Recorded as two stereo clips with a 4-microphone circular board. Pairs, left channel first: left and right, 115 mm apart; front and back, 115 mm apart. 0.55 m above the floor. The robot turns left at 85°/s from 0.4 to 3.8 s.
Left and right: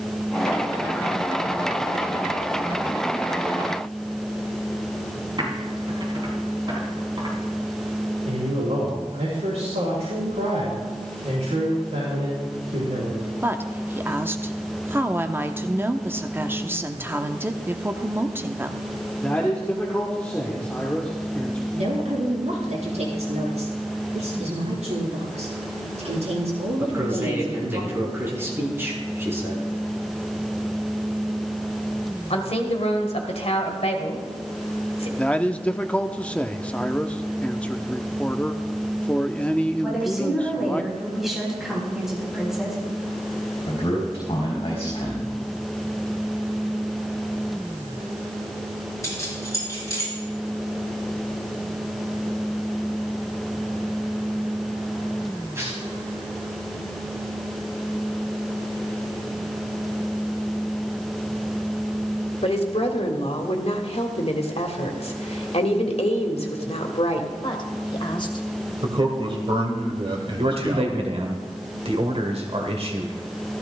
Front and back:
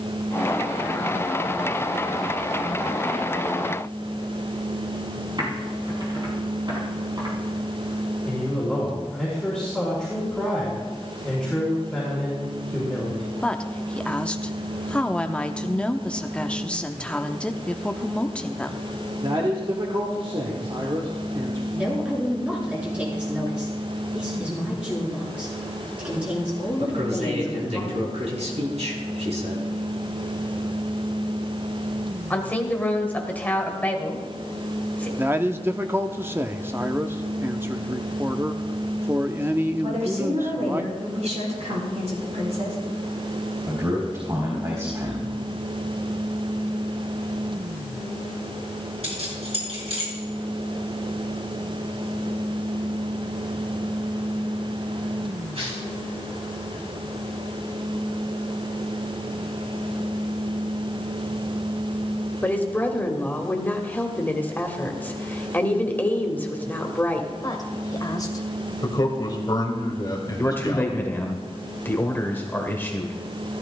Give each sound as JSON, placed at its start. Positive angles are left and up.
{"t": 5.4, "sound": "typing on a keyboard", "azimuth_deg": -135, "distance_m": 5.0}
{"t": 8.2, "sound": "a man speaking", "azimuth_deg": -90, "distance_m": 5.5}
{"t": 13.4, "sound": "a woman speaking", "azimuth_deg": -60, "distance_m": 0.7}
{"t": 19.2, "sound": "a man speaking", "azimuth_deg": 165, "distance_m": 1.6}
{"t": 21.7, "sound": "a woman speaking", "azimuth_deg": -100, "distance_m": 6.5}
{"t": 26.8, "sound": "a man speaking", "azimuth_deg": -160, "distance_m": 4.5}
{"t": 32.3, "sound": "a woman speaking", "azimuth_deg": 75, "distance_m": 2.0}
{"t": 35.2, "sound": "a man speaking", "azimuth_deg": 150, "distance_m": 0.6}
{"t": 39.8, "sound": "a woman speaking", "azimuth_deg": -175, "distance_m": 4.5}
{"t": 43.7, "sound": "a man speaking", "azimuth_deg": 125, "distance_m": 4.0}
{"t": 49.0, "sound": "keys jangling", "azimuth_deg": 155, "distance_m": 5.5}
{"t": 55.5, "sound": "tearing paper", "azimuth_deg": -155, "distance_m": 4.5}
{"t": 62.4, "sound": "a woman speaking", "azimuth_deg": 70, "distance_m": 1.8}
{"t": 67.4, "sound": "a woman speaking", "azimuth_deg": 50, "distance_m": 2.0}
{"t": 68.8, "sound": "a man speaking", "azimuth_deg": -50, "distance_m": 2.5}
{"t": 70.4, "sound": "a man speaking", "azimuth_deg": -70, "distance_m": 1.9}